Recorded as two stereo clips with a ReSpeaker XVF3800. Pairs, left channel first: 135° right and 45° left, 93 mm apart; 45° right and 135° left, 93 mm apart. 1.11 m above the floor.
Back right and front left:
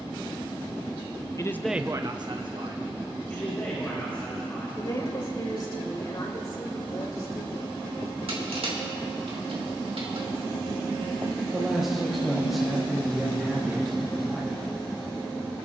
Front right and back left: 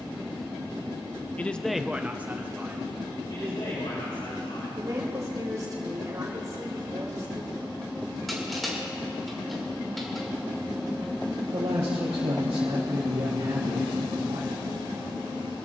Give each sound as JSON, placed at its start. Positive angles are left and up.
{"t": 1.4, "sound": "a man speaking", "azimuth_deg": -110, "distance_m": 0.7}
{"t": 3.3, "sound": "a man speaking", "azimuth_deg": -65, "distance_m": 5.0}
{"t": 4.8, "sound": "a woman speaking", "azimuth_deg": -170, "distance_m": 4.5}
{"t": 8.3, "sound": "crushing", "azimuth_deg": 45, "distance_m": 3.0}
{"t": 11.5, "sound": "a man speaking", "azimuth_deg": 130, "distance_m": 2.5}